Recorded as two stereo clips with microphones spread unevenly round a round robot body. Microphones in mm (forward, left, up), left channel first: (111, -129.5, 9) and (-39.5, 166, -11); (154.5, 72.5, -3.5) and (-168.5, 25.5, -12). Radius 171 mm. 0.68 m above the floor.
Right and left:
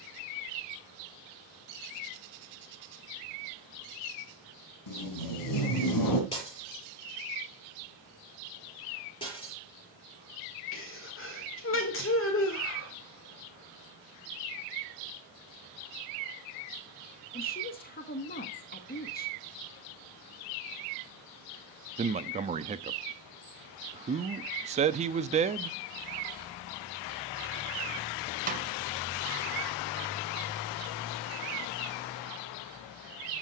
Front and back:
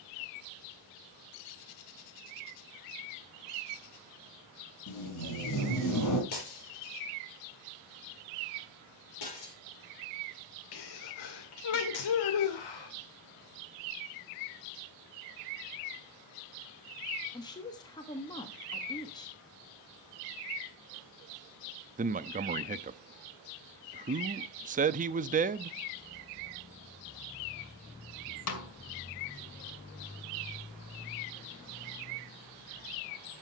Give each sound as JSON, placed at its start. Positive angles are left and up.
{"t": 4.9, "sound": "tape being pulled", "azimuth_deg": -40, "distance_m": 3.0}
{"t": 6.3, "sound": "breaking glass", "azimuth_deg": 10, "distance_m": 7.0}
{"t": 10.7, "sound": "a sneeze", "azimuth_deg": -10, "distance_m": 2.0}
{"t": 17.3, "sound": "a woman speaking", "azimuth_deg": -55, "distance_m": 1.1}
{"t": 22.0, "sound": "a man speaking", "azimuth_deg": 155, "distance_m": 0.6}
{"t": 28.5, "sound": "a snare drum", "azimuth_deg": 50, "distance_m": 2.0}